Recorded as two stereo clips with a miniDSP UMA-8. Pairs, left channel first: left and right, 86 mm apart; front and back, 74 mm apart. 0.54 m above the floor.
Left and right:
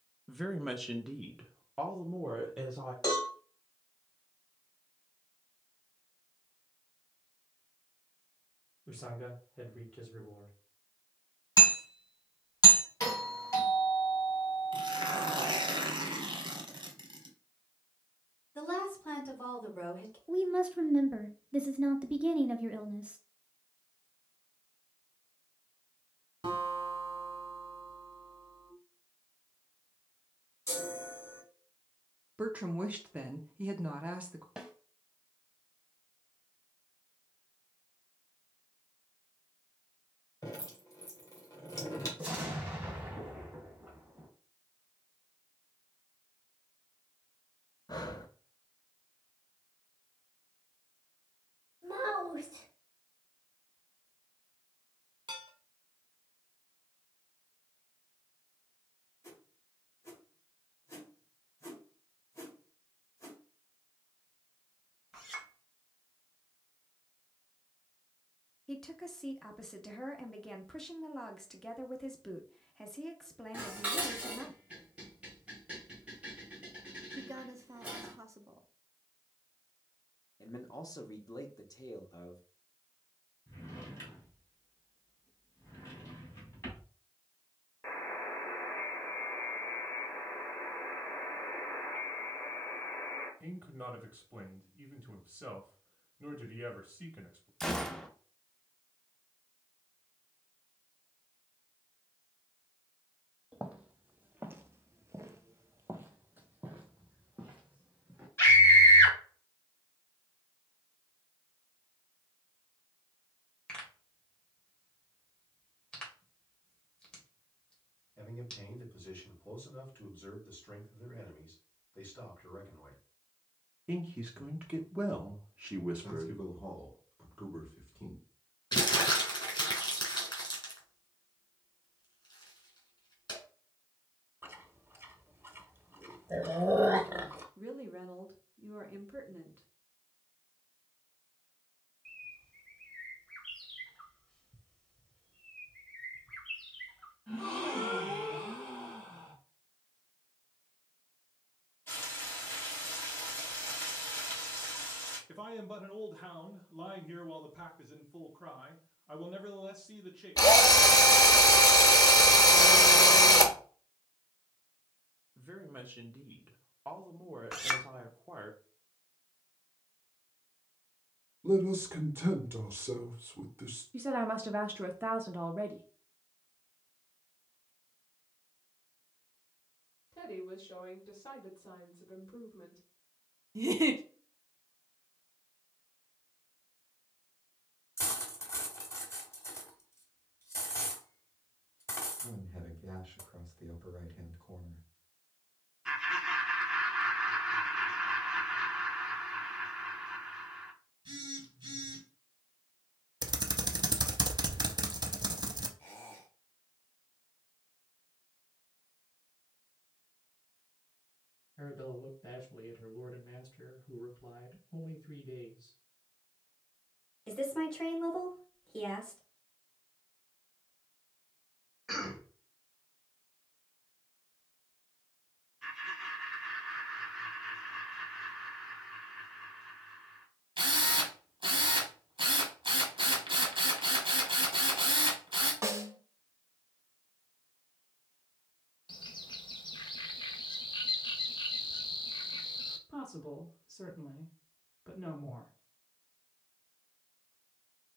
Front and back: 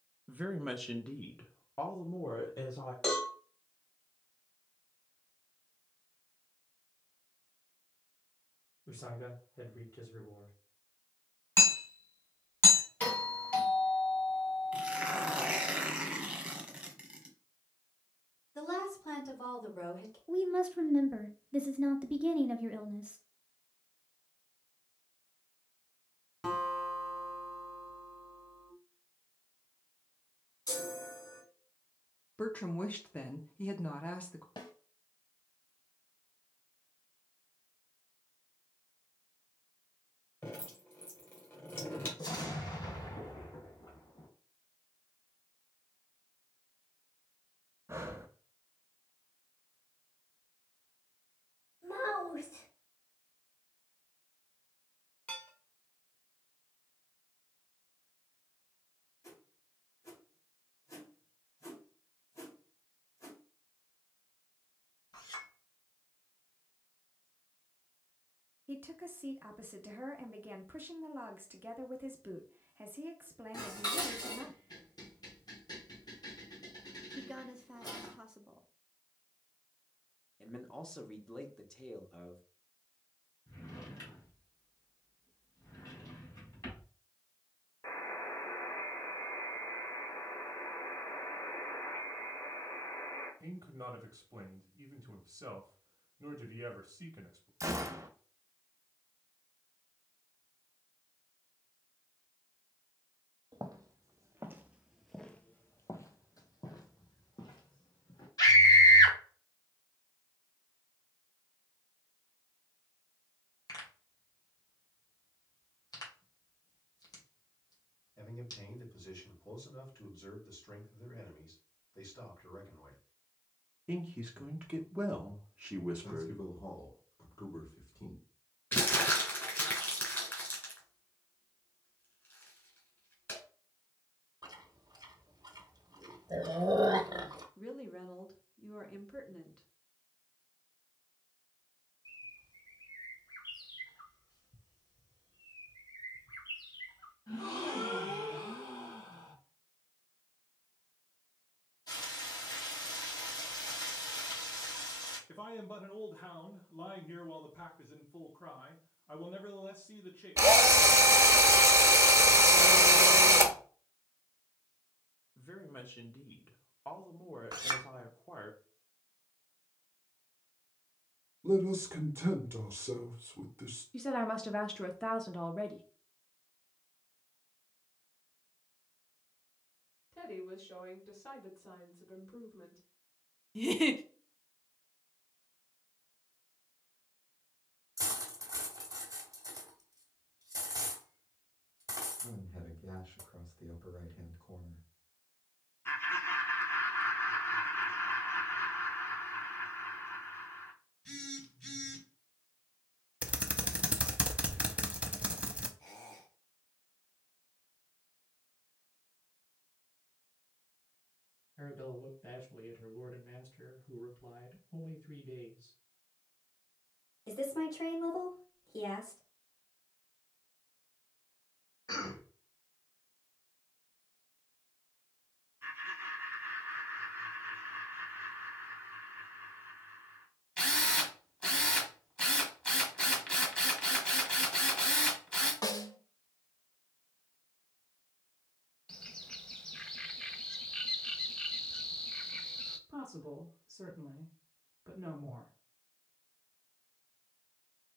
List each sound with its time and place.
0.3 s a woman speaking: 175° left, 0.6 m; by 2.9 s 10° right, 1.3 m
3.0 s a cowbell: 75° left, 1.6 m
8.9 s a man speaking: 10° left, 1.6 m
11.6 s hammering: 50° left, 2.5 m
13.0 s a doorbell: 50° left, 2.5 m
14.7 s tearing paper: 105° right, 1.1 m
18.6 s a woman speaking: 25° left, 1.9 m
20.3 s a woman speaking: 135° right, 0.6 m
26.4 s a guitar: 90° right, 1.8 m
30.7 s a chime: 35° left, 3 m
32.4 s a woman speaking: 40° right, 0.7 m
34.6 s a snare drum: 10° right, 0.9 m
40.4 s dripping: 50° left, 2.5 m
42.2 s an explosion: 20° right, 1.7 m
47.9 s breathing: 130° left, 0.6 m
51.8 s a child speaking: 50° right, 1.7 m
55.3 s dishes clattering: 70° right, 1.3 m
59.2 s a whoosh: 40° left, 1.8 m
65.1 s a clink: 5° right, 2 m
68.7 s a woman speaking: 170° left, 0.8 m
73.5 s dishes clattering: 15° right, 2 m
77.2 s a woman speaking: 110° right, 0.7 m
80.4 s a man speaking: 75° left, 0.8 m
83.5 s a drawer: 35° left, 2.5 m
87.8 s a buzzer: 20° left, 1.8 m
93.4 s a man speaking: 160° right, 1.0 m
97.6 s a gunshot: 170° left, 0.6 m
103.5 s footsteps: 165° right, 1.0 m; by 108.3 s 15° right, 1.9 m
108.4 s a scream: 30° left, 3 m
113.7 s a pop: 10° left, 1.9 m
118.2 s a man speaking: 25° left, 3 m
123.9 s a man speaking: 140° right, 0.9 m
126.0 s a man speaking: 10° right, 2.5 m
128.7 s crumpling: 60° left, 2 m
134.4 s chewing: 155° right, 0.7 m
137.6 s a woman speaking: 65° right, 1.0 m
142.1 s a bird: 10° left, 1.1 m
147.3 s a gasp: 5° left, 2.5 m
151.9 s frying: 25° left, 2.5 m
155.3 s a man speaking: 10° right, 0.9 m
160.4 s a drill: 130° left, 0.8 m
165.4 s a woman speaking: 40° right, 1.1 m
167.5 s a clink: 175° right, 0.6 m
171.4 s a man speaking: 140° right, 0.9 m
173.9 s a woman speaking: 70° right, 0.6 m
180.1 s a woman speaking: 50° left, 1.6 m
183.6 s a giggle: 90° right, 0.6 m
188.0 s cutlery clinking: 145° left, 1.1 m
192.2 s a man speaking: straight ahead, 3 m
195.8 s laughter: 15° right, 0.9 m
201.1 s a phone buzzing: 80° right, 1.9 m
203.2 s typing on a keyboard: 110° right, 0.6 m
205.8 s a squeak: 25° left, 2 m
211.6 s a man speaking: 50° left, 2.5 m
217.3 s a woman speaking: 10° left, 1.9 m
221.9 s a cough: straight ahead, 2 m
225.6 s laughter: 170° right, 1.3 m
230.6 s a drill: 80° right, 1.4 m
235.6 s a snare drum: 35° right, 0.5 m
238.9 s a bird: 80° left, 0.5 m
242.9 s a woman speaking: 170° left, 1.1 m